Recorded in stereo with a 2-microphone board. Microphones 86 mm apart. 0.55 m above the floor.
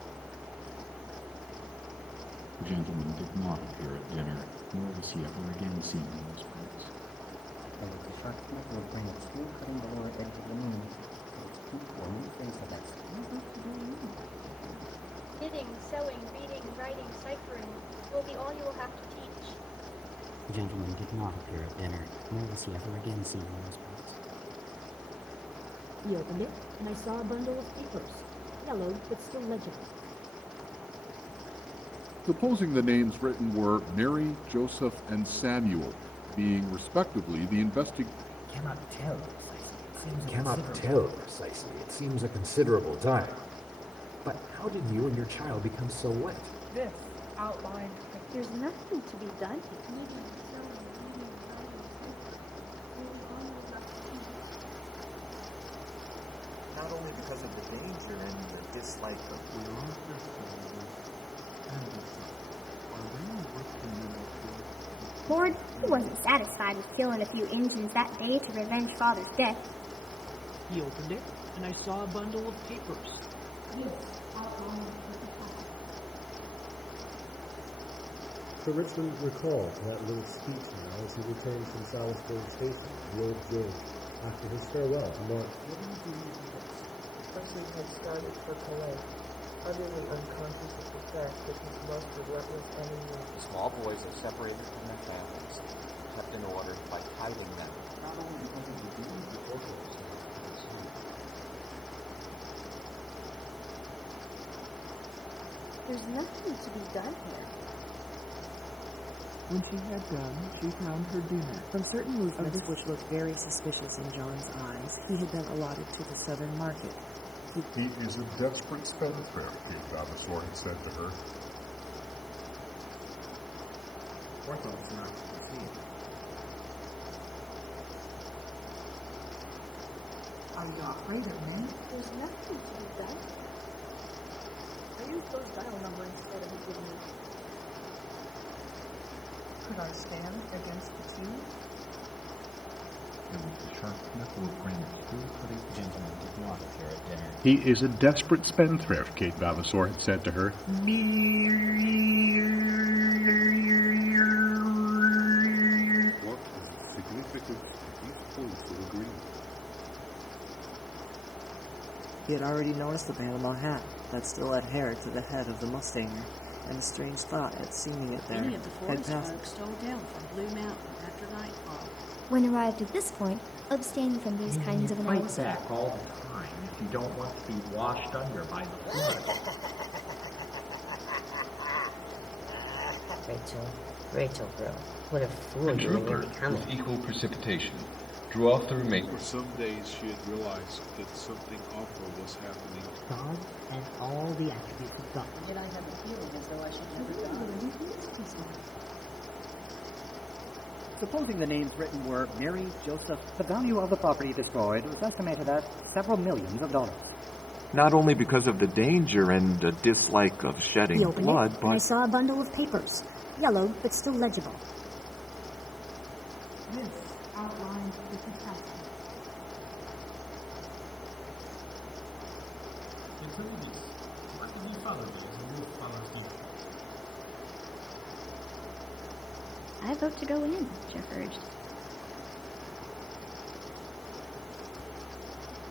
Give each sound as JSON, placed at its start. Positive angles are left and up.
{"t": 2.6, "sound": "a man speaking", "side_deg": -20, "distance_m": 3.5}
{"t": 7.8, "sound": "a man speaking", "side_deg": 65, "distance_m": 2.5}
{"t": 13.1, "sound": "a woman speaking", "side_deg": -50, "distance_m": 4.0}
{"t": 15.3, "sound": "a woman speaking", "side_deg": 10, "distance_m": 2.5}
{"t": 20.5, "sound": "a man speaking", "side_deg": -25, "distance_m": 1.1}
{"t": 26.0, "sound": "a woman speaking", "side_deg": -45, "distance_m": 1.2}
{"t": 32.3, "sound": "a man speaking", "side_deg": -20, "distance_m": 0.7}
{"t": 38.2, "sound": "a man speaking", "side_deg": 25, "distance_m": 3.5}
{"t": 40.0, "sound": "a man speaking", "side_deg": -45, "distance_m": 1.5}
{"t": 46.7, "sound": "a woman speaking", "side_deg": -20, "distance_m": 3.0}
{"t": 48.3, "sound": "a woman speaking", "side_deg": -10, "distance_m": 1.1}
{"t": 49.9, "sound": "a woman speaking", "side_deg": -60, "distance_m": 8.0}
{"t": 56.7, "sound": "a man speaking", "side_deg": -45, "distance_m": 2.0}
{"t": 59.5, "sound": "a man speaking", "side_deg": -5, "distance_m": 4.0}
{"t": 65.3, "sound": "a woman speaking", "side_deg": -25, "distance_m": 1.1}
{"t": 70.7, "sound": "a woman speaking", "side_deg": 15, "distance_m": 1.0}
{"t": 73.7, "sound": "a woman speaking", "side_deg": -80, "distance_m": 5.5}
{"t": 78.7, "sound": "a man speaking", "side_deg": 45, "distance_m": 2.0}
{"t": 85.6, "sound": "a man speaking", "side_deg": 5, "distance_m": 6.0}
{"t": 87.3, "sound": "a woman speaking", "side_deg": -60, "distance_m": 2.0}
{"t": 93.3, "sound": "a man speaking", "side_deg": 70, "distance_m": 1.6}
{"t": 98.0, "sound": "a man speaking", "side_deg": -60, "distance_m": 4.0}
{"t": 99.5, "sound": "a man speaking", "side_deg": -70, "distance_m": 9.0}
{"t": 105.9, "sound": "a woman speaking", "side_deg": 55, "distance_m": 1.1}
{"t": 109.5, "sound": "a woman speaking", "side_deg": -25, "distance_m": 0.8}
{"t": 111.7, "sound": "a woman speaking", "side_deg": -30, "distance_m": 0.8}
{"t": 117.8, "sound": "a man speaking", "side_deg": 55, "distance_m": 2.5}
{"t": 124.5, "sound": "a man speaking", "side_deg": 30, "distance_m": 6.0}
{"t": 130.6, "sound": "a woman speaking", "side_deg": -45, "distance_m": 6.0}
{"t": 131.9, "sound": "a woman speaking", "side_deg": 60, "distance_m": 1.7}
{"t": 135.0, "sound": "a woman speaking", "side_deg": -30, "distance_m": 1.3}
{"t": 139.6, "sound": "a woman speaking", "side_deg": 45, "distance_m": 3.5}
{"t": 143.3, "sound": "a man speaking", "side_deg": -15, "distance_m": 3.0}
{"t": 145.7, "sound": "a man speaking", "side_deg": 0, "distance_m": 2.5}
{"t": 147.4, "sound": "a man speaking", "side_deg": -15, "distance_m": 0.7}
{"t": 150.7, "sound": "singing", "side_deg": 55, "distance_m": 2.5}
{"t": 156.2, "sound": "a man speaking", "side_deg": 25, "distance_m": 1.3}
{"t": 162.3, "sound": "a man speaking", "side_deg": 35, "distance_m": 0.7}
{"t": 168.3, "sound": "a woman speaking", "side_deg": 0, "distance_m": 1.3}
{"t": 172.3, "sound": "a woman speaking", "side_deg": 5, "distance_m": 0.6}
{"t": 174.5, "sound": "a man speaking", "side_deg": 20, "distance_m": 5.5}
{"t": 178.8, "sound": "laughter", "side_deg": 60, "distance_m": 2.0}
{"t": 183.3, "sound": "a woman speaking", "side_deg": -5, "distance_m": 2.5}
{"t": 185.7, "sound": "a man speaking", "side_deg": 15, "distance_m": 3.0}
{"t": 189.1, "sound": "a man speaking", "side_deg": 10, "distance_m": 1.5}
{"t": 193.1, "sound": "a man speaking", "side_deg": 25, "distance_m": 1.2}
{"t": 195.3, "sound": "a man speaking", "side_deg": 65, "distance_m": 3.0}
{"t": 197.0, "sound": "a woman speaking", "side_deg": -50, "distance_m": 8.0}
{"t": 201.0, "sound": "a man speaking", "side_deg": 20, "distance_m": 1.0}
{"t": 203.4, "sound": "a man speaking", "side_deg": -20, "distance_m": 0.8}
{"t": 207.7, "sound": "a man speaking", "side_deg": 20, "distance_m": 0.8}
{"t": 210.9, "sound": "a woman speaking", "side_deg": -35, "distance_m": 0.8}
{"t": 216.7, "sound": "a woman speaking", "side_deg": 35, "distance_m": 4.5}
{"t": 223.2, "sound": "a man speaking", "side_deg": 80, "distance_m": 5.0}
{"t": 229.8, "sound": "a woman speaking", "side_deg": -10, "distance_m": 0.7}